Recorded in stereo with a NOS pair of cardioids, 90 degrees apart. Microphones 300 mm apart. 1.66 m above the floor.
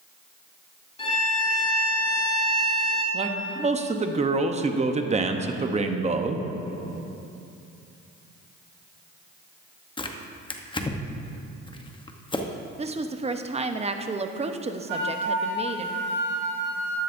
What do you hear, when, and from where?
1.0 s a violin: 20° left, 3 m
3.1 s a man speaking: 20° right, 0.9 m
10.0 s tearing paper: 15° left, 1.0 m
12.8 s a woman speaking: 20° right, 0.9 m
14.9 s a flute: 70° right, 2.5 m